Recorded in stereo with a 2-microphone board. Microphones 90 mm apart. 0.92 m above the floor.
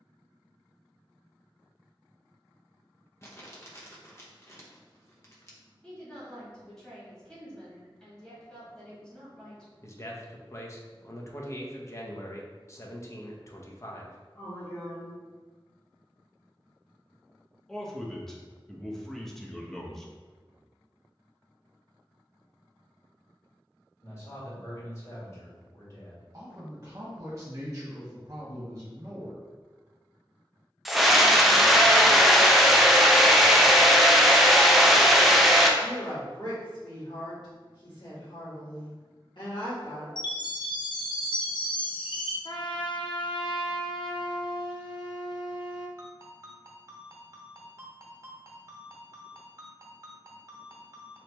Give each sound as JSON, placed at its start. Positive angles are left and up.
{"t": 3.2, "sound": "crumpling", "side_deg": 30, "distance_m": 0.7}
{"t": 5.8, "sound": "a woman speaking", "side_deg": 10, "distance_m": 1.7}
{"t": 9.8, "sound": "a man speaking", "side_deg": 35, "distance_m": 0.6}
{"t": 14.3, "sound": "a woman speaking", "side_deg": 35, "distance_m": 1.8}
{"t": 17.7, "sound": "a man speaking", "side_deg": 5, "distance_m": 0.6}
{"t": 24.0, "sound": "a man speaking", "side_deg": 35, "distance_m": 1.9}
{"t": 26.3, "sound": "a man speaking", "side_deg": -35, "distance_m": 1.4}
{"t": 30.9, "sound": "a scream", "side_deg": 0, "distance_m": 0.5}
{"t": 35.8, "sound": "a woman speaking", "side_deg": 60, "distance_m": 1.7}
{"t": 40.2, "sound": "a chime", "side_deg": 60, "distance_m": 0.7}
{"t": 42.5, "sound": "a trumpet", "side_deg": 55, "distance_m": 0.6}
{"t": 46.0, "sound": "a ringtone", "side_deg": -30, "distance_m": 0.9}